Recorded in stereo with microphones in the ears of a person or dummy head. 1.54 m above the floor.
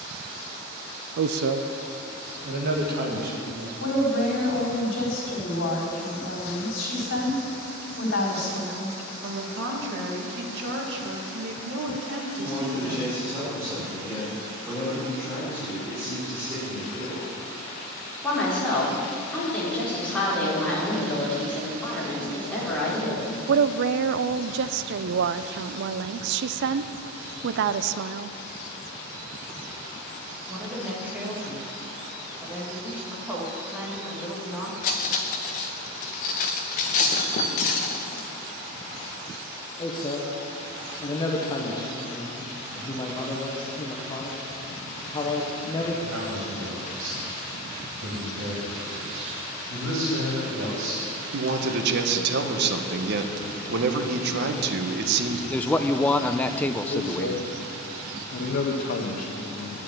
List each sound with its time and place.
1.2 s a man speaking: 65° right (ahead or behind), 0.5 m; by 3.7 s 55° right (ahead or behind), 2.5 m
3.8 s a woman speaking: 70° left (ahead or behind), 4 m
9.2 s a woman speaking: 70° right (ahead or behind), 2 m
12.4 s a man speaking: 10° right (ahead or behind), 5 m
18.2 s a woman speaking: 5° left (ahead or behind), 4 m
23.5 s a woman speaking: 65° right (ahead or behind), 0.5 m
30.5 s a woman speaking: 5° right (ahead or behind), 2.5 m
34.8 s cutlery clinking: 45° left (ahead or behind), 0.8 m
39.8 s a man speaking: 25° left (ahead or behind), 1.3 m
46.0 s a man speaking: 80° right, 3.5 m
51.3 s a man speaking: 65° right (ahead or behind), 1.3 m
55.5 s a man speaking: 10° left (ahead or behind), 0.6 m
56.9 s a man speaking: 70° left (ahead or behind), 1.2 m